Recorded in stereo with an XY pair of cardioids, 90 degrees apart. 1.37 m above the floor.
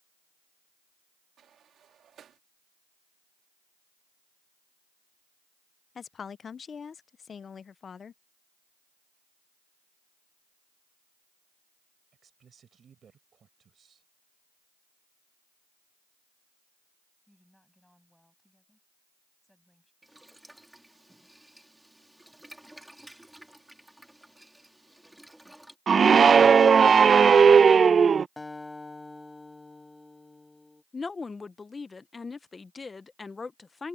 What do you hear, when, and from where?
1.4 s a sliding door: 65° right
6.0 s a woman speaking: 45° left
12.1 s a woman speaking: 55° right
17.3 s a woman speaking: 5° left
20.0 s boiling: 5° right
25.9 s a scream: 45° right
28.4 s a guitar: 20° left
30.9 s a woman speaking: 30° left